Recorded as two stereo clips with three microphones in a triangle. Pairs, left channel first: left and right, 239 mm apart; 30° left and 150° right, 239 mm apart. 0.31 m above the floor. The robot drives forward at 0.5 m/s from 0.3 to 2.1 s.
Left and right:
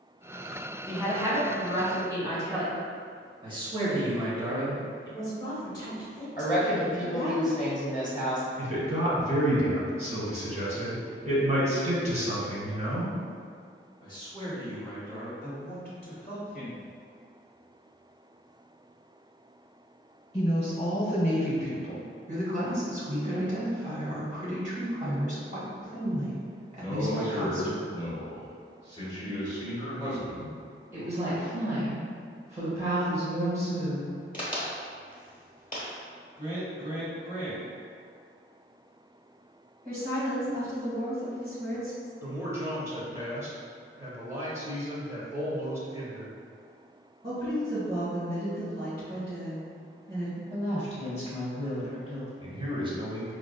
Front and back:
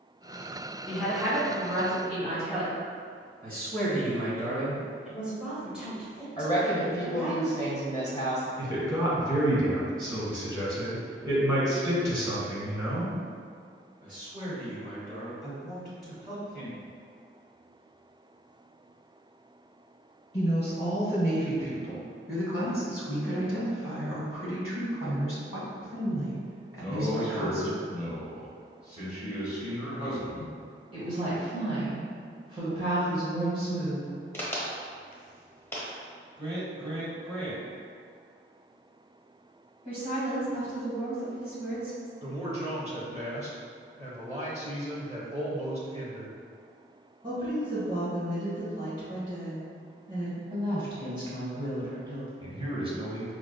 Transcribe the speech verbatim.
We had a habit of writing in italic. I swear to you, my darling. It was rather tough to I fit. recommend people leave the Well, stains in this house. If it got very damp, Sylvie suggested, it might stick to something, you know? I swear to you, my darling, I want to help him. He knows all the Navy people. Through the glasses, we could identify our pretty tree climbers quite plainly, at least No, for Cosmo. Gert, no. Since she has seen her husband. It was like flying, for the path was worn smooth. Grant, Grant, Grant. Her silence after the warmth of his words. The more jobs had passed, and the light season had almost ended. Opening the bog emitted the light by day, and it I laughed against my will for Hilda. And here is Ellie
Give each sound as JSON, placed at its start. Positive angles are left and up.
{"t": 0.9, "sound": "a woman speaking", "azimuth_deg": -50, "distance_m": 1.0}
{"t": 3.4, "sound": "a man speaking", "azimuth_deg": -145, "distance_m": 1.4}
{"t": 5.0, "sound": "a woman speaking", "azimuth_deg": 135, "distance_m": 0.9}
{"t": 6.4, "sound": "a woman speaking", "azimuth_deg": 95, "distance_m": 1.3}
{"t": 8.6, "sound": "a man speaking", "azimuth_deg": -95, "distance_m": 1.1}
{"t": 14.0, "sound": "a man speaking", "azimuth_deg": 150, "distance_m": 1.2}
{"t": 15.4, "sound": "a man speaking", "azimuth_deg": 120, "distance_m": 1.6}
{"t": 20.3, "sound": "a woman speaking", "azimuth_deg": 60, "distance_m": 1.2}
{"t": 22.3, "sound": "a woman speaking", "azimuth_deg": -140, "distance_m": 1.8}
{"t": 26.8, "sound": "a man speaking", "azimuth_deg": 130, "distance_m": 1.4}
{"t": 30.9, "sound": "a woman speaking", "azimuth_deg": -145, "distance_m": 1.1}
{"t": 34.3, "sound": "a crack", "azimuth_deg": 100, "distance_m": 1.0}
{"t": 36.4, "sound": "a man speaking", "azimuth_deg": 150, "distance_m": 1.7}
{"t": 39.9, "sound": "a woman speaking", "azimuth_deg": -120, "distance_m": 1.6}
{"t": 42.2, "sound": "a man speaking", "azimuth_deg": -155, "distance_m": 1.0}
{"t": 47.2, "sound": "a woman speaking", "azimuth_deg": -110, "distance_m": 1.8}
{"t": 50.5, "sound": "a woman speaking", "azimuth_deg": 145, "distance_m": 1.7}
{"t": 52.4, "sound": "a man speaking", "azimuth_deg": -125, "distance_m": 0.9}